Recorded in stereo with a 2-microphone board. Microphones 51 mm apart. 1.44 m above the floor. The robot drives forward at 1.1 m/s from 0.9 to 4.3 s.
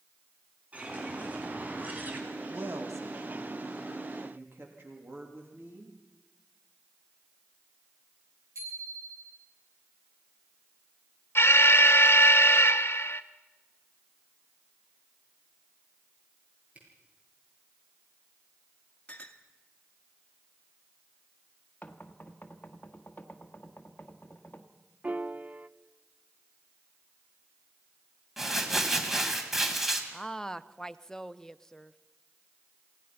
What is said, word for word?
Well, said he, have you kept your word with me? Ah, quite so, he observed.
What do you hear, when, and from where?
0.7 s a whoosh: 25° right (ahead or behind), 4.5 m; by 2.3 s 40° right (ahead or behind), 3.5 m
2.5 s a woman speaking: 80° right, 2.0 m; by 6.0 s 50° right (ahead or behind), 2.5 m
8.6 s a bicycle bell: 85° right, 9 m
11.3 s an alarm: 50° left (ahead or behind), 0.9 m
16.8 s a camera shutter: 30° right (ahead or behind), 7 m
19.1 s a clink: 25° left (ahead or behind), 1.8 m
21.8 s knocking: 30° left (ahead or behind), 1.5 m
25.0 s a piano: 30° right (ahead or behind), 0.7 m
28.4 s crumpling: 5° right (ahead or behind), 2.5 m
30.1 s a woman speaking: 10° left (ahead or behind), 0.7 m